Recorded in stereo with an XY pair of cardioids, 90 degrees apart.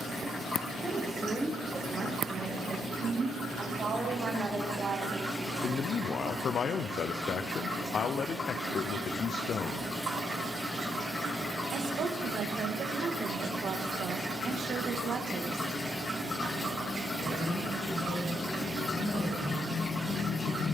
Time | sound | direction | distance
0.8 | a woman speaking | 20° right | 3.5 m
3.6 | a woman speaking | 55° right | 6.5 m
5.6 | a man speaking | 65° left | 0.6 m
11.7 | a woman speaking | 70° right | 1.7 m
17.2 | a woman speaking | 70° left | 5.5 m